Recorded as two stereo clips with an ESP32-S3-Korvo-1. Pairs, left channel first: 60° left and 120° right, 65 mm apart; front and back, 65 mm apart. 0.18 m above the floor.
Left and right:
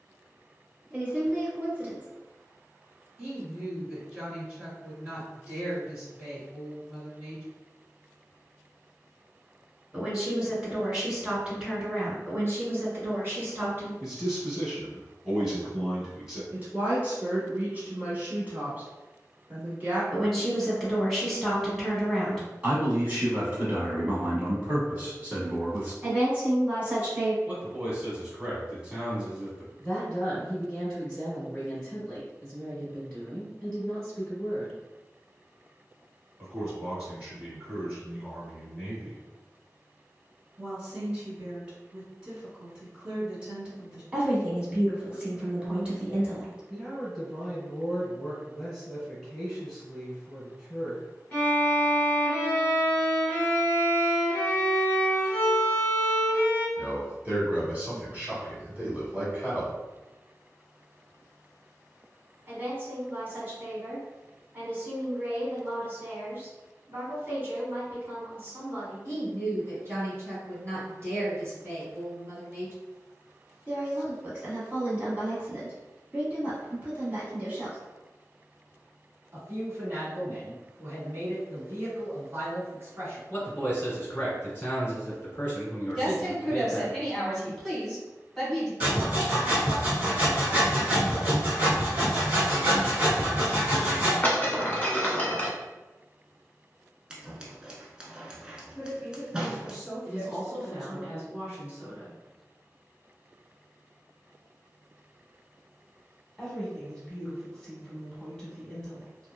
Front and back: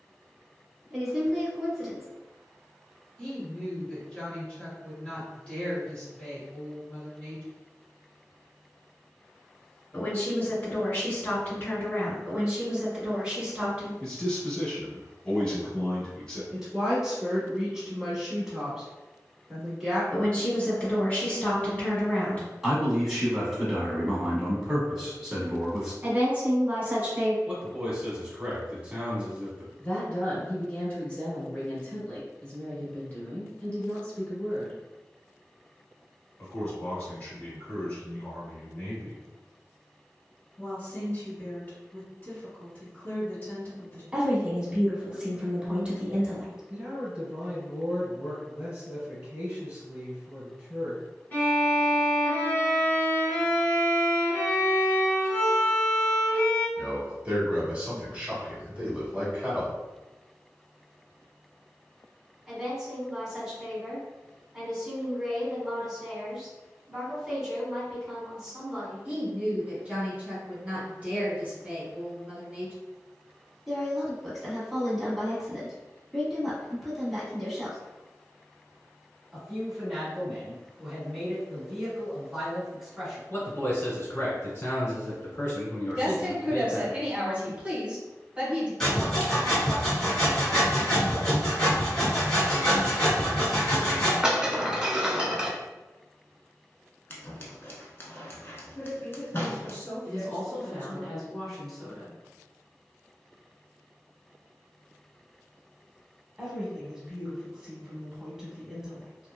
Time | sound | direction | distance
0.9 | a woman speaking | 90° right | 1.3 m
3.2 | a woman speaking | 65° right | 1.8 m
9.9 | a woman speaking | 55° right | 1.9 m
12.2 | a woman speaking | 115° right | 1.9 m
14.0 | a man speaking | 40° right | 1.0 m
16.5 | a woman speaking | 110° right | 1.2 m
20.1 | a woman speaking | 25° right | 1.1 m
22.6 | a man speaking | 110° right | 1.1 m
26.0 | a woman speaking | 175° right | 1.5 m
27.4 | a man speaking | 165° right | 1.0 m
29.8 | a woman speaking | 5° left | 1.0 m
36.4 | a man speaking | 60° right | 1.8 m
40.6 | a woman speaking | 55° right | 1.8 m
44.1 | a woman speaking | 155° right | 1.0 m
46.7 | a man speaking | 145° left | 1.6 m
51.3 | a violin | 20° left | 1.2 m
56.8 | a man speaking | 150° right | 1.3 m
62.5 | a woman speaking | 110° right | 1.8 m
69.0 | a woman speaking | 130° right | 1.8 m
73.7 | a woman speaking | 90° right | 1.2 m
79.3 | a man speaking | 95° right | 1.4 m
83.3 | a man speaking | 25° left | 1.5 m
86.0 | a woman speaking | 140° left | 1.2 m
88.8 | sawing | 75° right | 1.6 m
94.2 | breaking glass | 110° left | 0.6 m
97.1 | scissors | 45° right | 0.5 m
98.8 | a woman speaking | 40° right | 1.7 m
100.0 | a woman speaking | 85° right | 1.6 m
106.4 | a woman speaking | 120° left | 1.0 m